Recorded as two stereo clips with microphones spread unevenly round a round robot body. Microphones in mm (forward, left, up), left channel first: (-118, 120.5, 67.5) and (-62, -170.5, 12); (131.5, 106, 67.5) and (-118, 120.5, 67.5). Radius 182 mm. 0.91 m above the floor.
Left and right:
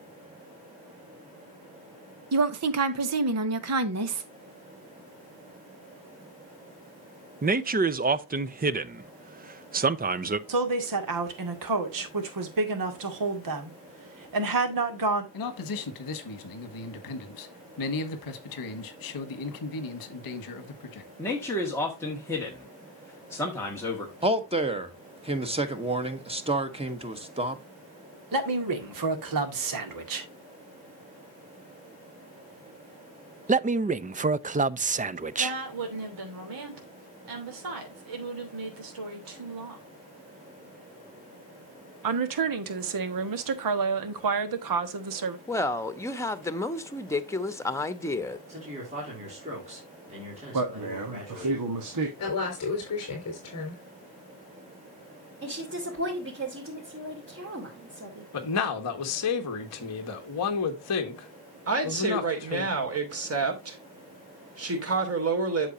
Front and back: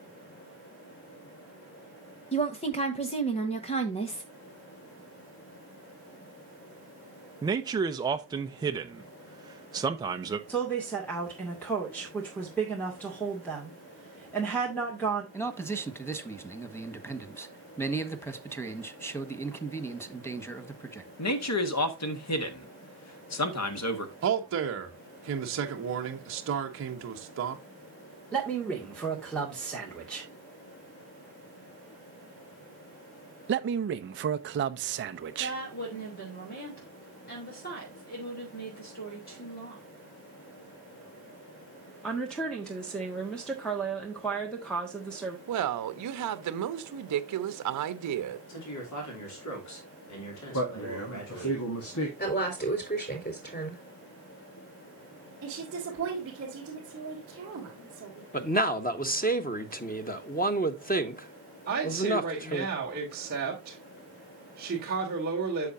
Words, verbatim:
You won't think I'm presuming on your kindness? Nature is often hidden. Sometimes it... So they set out in a coach which was big enough to hold them, and had not gone... In opposition to this reasoning of the independents, many of the Presbyterians showed the inconvenience and danger of the project. Nature is often hidden. Sometimes over... Halt there! Came the second warning. A star came to a stop. Let me ring for a club sandwich. Let me ring for a club sandwich. That wouldn't have been romantic. And besides, it would have made the story too long. On returning to the sitting room, Mister Carlyle inquired the cause of the service. Well, you have the most ridiculous ideas. Center your thought on your strokes and your tense. But, ma'am, a fatal mistake. At last, it was Grushenka's turn. And she's disappointed because you didn't see Lady Caroline, so... But now that was savory to me that one would think... I'd say right now, except she caught her lower lip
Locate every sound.
2.3 s a woman speaking: 70° right, 1.2 m
7.4 s a man speaking: 115° right, 0.8 m
10.5 s a woman speaking: 90° right, 2 m
15.3 s a man speaking: 75° left, 1.6 m
21.2 s a man speaking: 15° left, 1.6 m
24.2 s a man speaking: 145° right, 1.5 m
28.3 s a man speaking: 90° right, 2.0 m
33.5 s a man speaking: 140° right, 0.6 m
35.4 s a woman speaking: 65° right, 3 m
42.0 s a woman speaking: 90° right, 1.3 m
45.5 s a woman speaking: 175° right, 1.1 m
48.5 s a man speaking: 10° right, 3 m
50.5 s a man speaking: 45° right, 1.3 m
52.2 s a woman speaking: 50° left, 4 m
55.4 s a woman speaking: 125° right, 2.5 m
58.3 s a man speaking: 55° left, 1.4 m
61.7 s a woman speaking: 120° right, 2.5 m